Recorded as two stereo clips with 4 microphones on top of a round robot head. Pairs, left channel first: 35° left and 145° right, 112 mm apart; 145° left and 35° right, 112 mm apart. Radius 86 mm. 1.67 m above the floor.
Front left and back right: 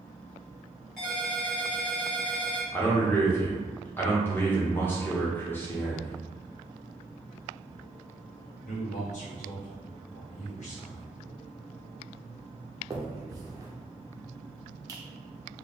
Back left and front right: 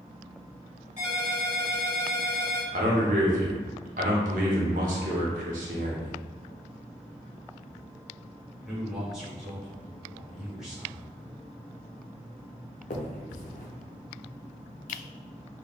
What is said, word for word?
I don't agree with you. I don't believe in muscular Christianity. New laws result in you or something.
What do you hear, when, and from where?
1.0 s a ringtone: 125° left, 1.2 m
2.7 s a man speaking: 35° right, 0.8 m
8.6 s a man speaking: 50° left, 1.5 m
12.9 s a finger snap: 155° left, 0.6 m